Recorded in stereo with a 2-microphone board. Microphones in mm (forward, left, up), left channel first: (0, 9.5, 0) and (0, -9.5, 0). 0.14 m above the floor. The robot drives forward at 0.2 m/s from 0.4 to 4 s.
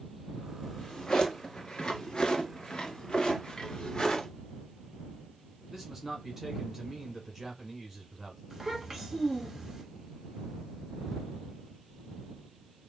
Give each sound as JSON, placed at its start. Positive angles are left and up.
{"t": 0.6, "sound": "a drawer", "side_deg": 40, "distance_m": 0.9}
{"t": 5.7, "sound": "a man speaking", "side_deg": -10, "distance_m": 1.1}
{"t": 8.5, "sound": "a child speaking", "side_deg": -10, "distance_m": 1.3}